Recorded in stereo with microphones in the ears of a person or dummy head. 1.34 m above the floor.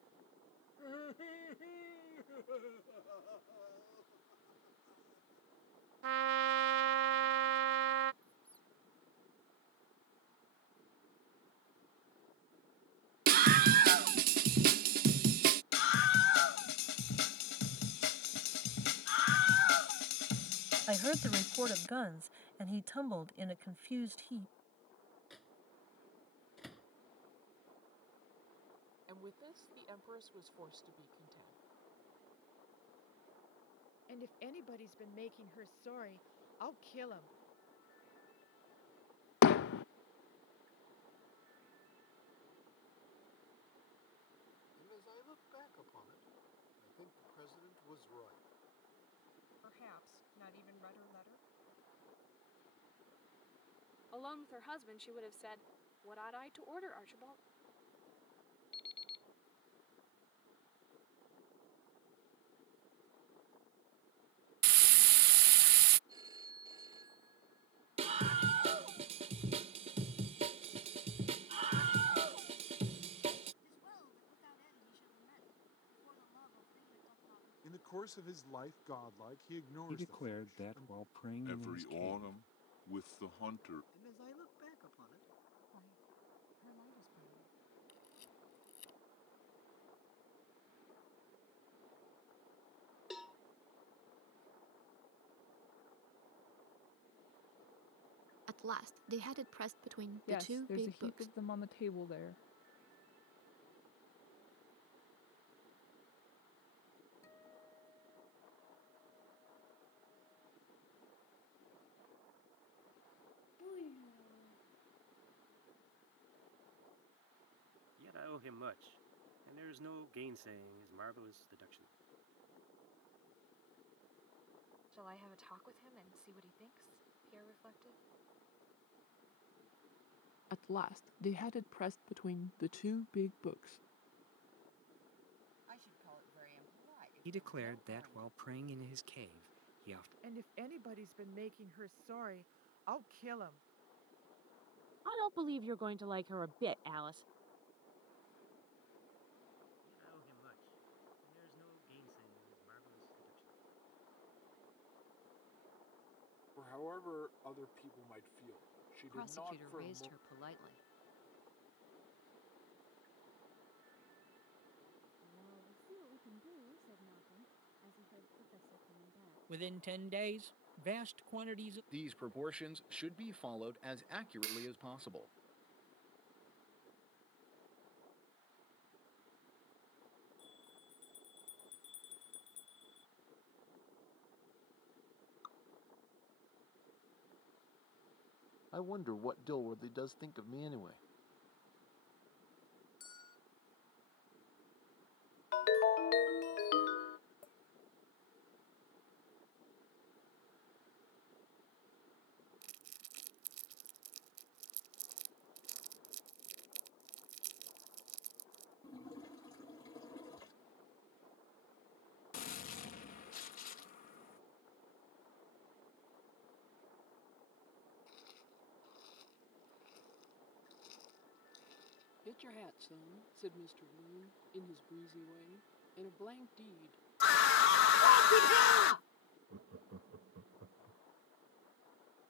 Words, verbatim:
I heard the report of guns, and he tumbled in a confused heap. And with this, the Empress was forced to be content. And if anybody's been making her sorry, I'll kill him. And as I look back upon it, I think the President was right. Perhaps not even read her letter. Alone with her husband, she would have said, "What ought I to order, Archibald?" In the course of his life, godlike, he ignores He declared that while praying every autumn with the hunter. And as I look back upon it, why, her light is burning. At last, they had it pressed between the yes, two big books. Yes, there's a heap of them on the table there. Yet I owe him much, and there is no gainsaying his marvelous deduction. Shall I have a talk with him and see what he thinks? Pierre reflected. At last, they had it pressed between the two big books. I should call it very impolite. He declared that while praying in his cave, he often... And if anybody's been making her sorry, I'll kill him. I don't believe you're going to like her a bit, Alice. I owe him much, and there's no gainsaying his marvelous deduction. For however other people might feel, she did not for a moment. Prosecutor raised her politely. Well, we'll see what we can do, said Malcolm, as he heard Professor coming back. Within ten days, vast quantities of... These proportions should be followed as accurately as possible. I wonder what Dilworthy does think of me anyway. Get your hat, son, said Mister Moon, in his breezy way, and a blank deed.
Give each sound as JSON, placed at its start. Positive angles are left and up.
{"t": 0.8, "sound": "laughter", "side_deg": 20}
{"t": 6.0, "sound": "a trumpet", "side_deg": -65}
{"t": 8.2, "sound": "a squeak", "side_deg": 5}
{"t": 13.3, "sound": "a scream", "side_deg": -50}
{"t": 15.7, "sound": "a scream", "side_deg": 65}
{"t": 20.9, "sound": "a woman speaking", "side_deg": -10}
{"t": 25.3, "sound": "a microwave", "side_deg": 0}
{"t": 29.1, "sound": "a woman speaking", "side_deg": -25}
{"t": 34.1, "sound": "a woman speaking", "side_deg": 50}
{"t": 39.4, "sound": "hammering", "side_deg": 60}
{"t": 44.8, "sound": "a man speaking", "side_deg": 25}
{"t": 49.6, "sound": "a woman speaking", "side_deg": 75}
{"t": 54.1, "sound": "a woman speaking", "side_deg": 5}
{"t": 58.7, "sound": "an alarm clock", "side_deg": 30}
{"t": 64.6, "sound": "frying", "side_deg": -55}
{"t": 66.1, "sound": "a phone ringing", "side_deg": -20}
{"t": 68.0, "sound": "a scream", "side_deg": -35}
{"t": 73.6, "sound": "a woman speaking", "side_deg": 60}
{"t": 77.6, "sound": "a man speaking", "side_deg": 20}
{"t": 79.9, "sound": "a man speaking", "side_deg": 35}
{"t": 81.5, "sound": "a man speaking", "side_deg": 70}
{"t": 83.9, "sound": "a man speaking", "side_deg": 85}
{"t": 85.7, "sound": "a woman speaking", "side_deg": 90}
{"t": 87.9, "sound": "a camera shutter", "side_deg": 55}
{"t": 93.1, "sound": "a cowbell", "side_deg": 0}
{"t": 98.5, "sound": "a woman speaking", "side_deg": -75}
{"t": 100.3, "sound": "a woman speaking", "side_deg": 65}
{"t": 107.2, "sound": "a guitar", "side_deg": 20}
{"t": 113.6, "sound": "a child speaking", "side_deg": 40}
{"t": 118.0, "sound": "a man speaking", "side_deg": -80}
{"t": 124.9, "sound": "a woman speaking", "side_deg": -5}
{"t": 130.5, "sound": "a woman speaking", "side_deg": 45}
{"t": 135.7, "sound": "a woman speaking", "side_deg": -45}
{"t": 137.2, "sound": "a man speaking", "side_deg": -70}
{"t": 140.2, "sound": "a woman speaking", "side_deg": -50}
{"t": 145.1, "sound": "a woman speaking", "side_deg": -25}
{"t": 149.8, "sound": "a man speaking", "side_deg": 85}
{"t": 156.6, "sound": "a man speaking", "side_deg": 15}
{"t": 159.1, "sound": "a woman speaking", "side_deg": 80}
{"t": 165.2, "sound": "a woman speaking", "side_deg": -15}
{"t": 169.5, "sound": "a man speaking", "side_deg": -40}
{"t": 171.9, "sound": "a man speaking", "side_deg": -5}
{"t": 174.4, "sound": "a clap", "side_deg": -65}
{"t": 180.4, "sound": "a bell", "side_deg": 35}
{"t": 185.4, "sound": "dripping", "side_deg": 90}
{"t": 188.7, "sound": "a man speaking", "side_deg": 25}
{"t": 193.0, "sound": "a bell", "side_deg": 25}
{"t": 195.5, "sound": "a ringtone", "side_deg": 55}
{"t": 197.4, "sound": "a clink", "side_deg": 40}
{"t": 202.6, "sound": "crumpling", "side_deg": -85}
{"t": 208.8, "sound": "a splash", "side_deg": 25}
{"t": 212.3, "sound": "a gunshot", "side_deg": 40}
{"t": 218.1, "sound": "chewing", "side_deg": 60}
{"t": 222.2, "sound": "a woman speaking", "side_deg": 10}
{"t": 227.2, "sound": "a scream", "side_deg": 65}
{"t": 229.5, "sound": "laughter", "side_deg": -60}